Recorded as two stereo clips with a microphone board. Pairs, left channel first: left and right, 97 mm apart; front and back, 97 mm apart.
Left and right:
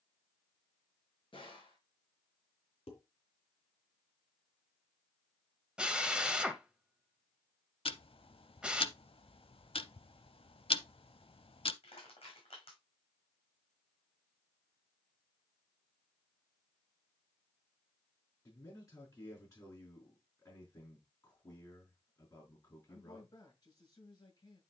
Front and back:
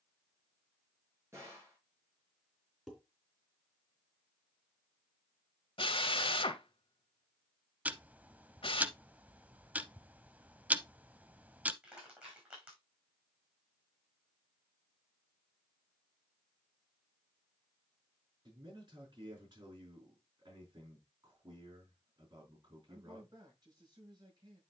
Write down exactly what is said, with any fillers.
Did Minotaki ever tell you anything queer about Mukoki? I'm going back just as soon as I can.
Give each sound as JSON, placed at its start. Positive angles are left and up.
{"t": 1.3, "sound": "a gunshot", "azimuth_deg": 120, "distance_m": 5.0}
{"t": 2.9, "sound": "dishes clattering", "azimuth_deg": 95, "distance_m": 3.0}
{"t": 5.8, "sound": "a drill", "azimuth_deg": -10, "distance_m": 0.9}
{"t": 7.8, "sound": "ticking", "azimuth_deg": 105, "distance_m": 0.6}
{"t": 11.8, "sound": "crushing", "azimuth_deg": 105, "distance_m": 5.5}
{"t": 18.4, "sound": "a man speaking", "azimuth_deg": 140, "distance_m": 4.5}
{"t": 22.9, "sound": "a man speaking", "azimuth_deg": 135, "distance_m": 7.0}